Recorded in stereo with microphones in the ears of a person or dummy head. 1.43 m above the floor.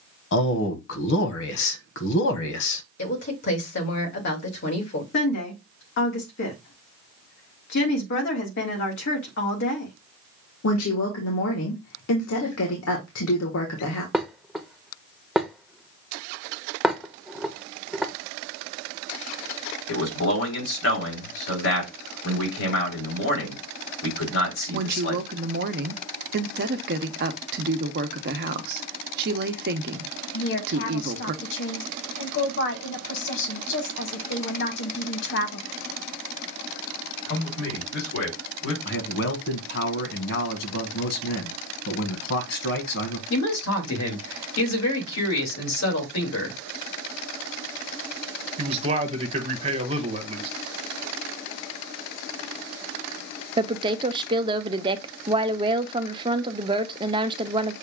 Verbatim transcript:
Oh, glorious, glorious. It will take place somewhere about the twenty-fourth. Sunday, August fifth. Jenny's brother has been at our church all day. When she woke in the morning, instead of getting up to do the work of the house, it was blowing and snowing, so that when we came out in the morning, we could not see when the sled. When she woke in the morning, instead of getting up to do the work of the house, she lay thinking. Near cattle stop the train and go by in a procession just as if they were not impeding travel. Come with me, this way. With I have wealth and power and knowledge above most men, but when the clock strikes, I'm a... You must talk to him. He is a very curious and subtle thinker. He was glad that he could repay a little at least. The potato spilled over the deck, while a wail from the front of the boat announced that one of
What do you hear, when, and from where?
0.3 s a man speaking: 70° left (ahead or behind), 1.3 m
3.0 s a woman speaking: 50° left (ahead or behind), 2 m
5.1 s a woman speaking: 55° left (ahead or behind), 1.6 m
10.6 s a woman speaking: 80° left, 1.5 m
14.1 s dishes clattering: 5° left (ahead or behind), 0.7 m
19.9 s a man speaking: 65° left (ahead or behind), 3.5 m
24.7 s a woman speaking: 50° right (ahead or behind), 0.7 m
30.3 s a woman speaking: 75° left (ahead or behind), 1.4 m
37.3 s a man speaking: 60° left (ahead or behind), 3.5 m
38.9 s a man speaking: 75° left (ahead or behind), 1.5 m
43.3 s a man speaking: 75° left (ahead or behind), 2.5 m
48.6 s a man speaking: 30° right (ahead or behind), 1.1 m
53.6 s a woman speaking: 25° right (ahead or behind), 0.6 m